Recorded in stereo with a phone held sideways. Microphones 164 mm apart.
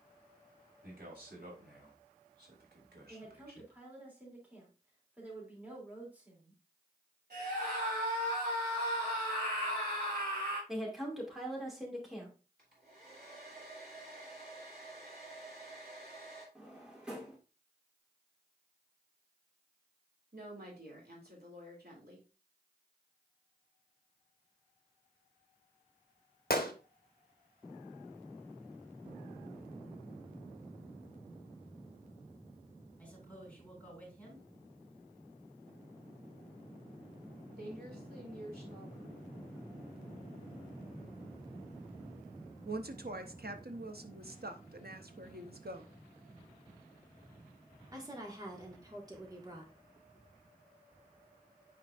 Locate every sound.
0.8 s a man speaking: 80° right, 4 m; by 3.8 s 70° right (ahead or behind), 2.0 m
3.1 s a woman speaking: 10° right (ahead or behind), 3 m
7.3 s a scream: 75° right (ahead or behind), 3 m
10.7 s a woman speaking: centre (ahead or behind), 2.5 m
12.6 s a hair dryer: 80° right, 3 m
16.6 s a drawer: 5° right (ahead or behind), 2 m
20.3 s a woman speaking: 75° right (ahead or behind), 3 m
26.5 s a gunshot: 70° left (ahead or behind), 1.1 m
33.0 s a woman speaking: 10° left (ahead or behind), 4.5 m
37.6 s a woman speaking: 75° right (ahead or behind), 2.5 m
42.6 s a woman speaking: 70° right (ahead or behind), 0.8 m
47.9 s a woman speaking: 25° right (ahead or behind), 1.8 m